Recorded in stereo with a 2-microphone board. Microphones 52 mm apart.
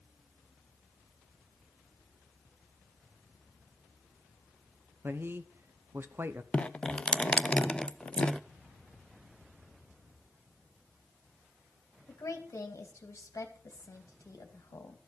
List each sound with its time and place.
5.0 s a man speaking: 45° right (ahead or behind), 0.9 m
6.5 s dripping: 20° left (ahead or behind), 0.7 m
12.1 s a woman speaking: 85° left, 2.5 m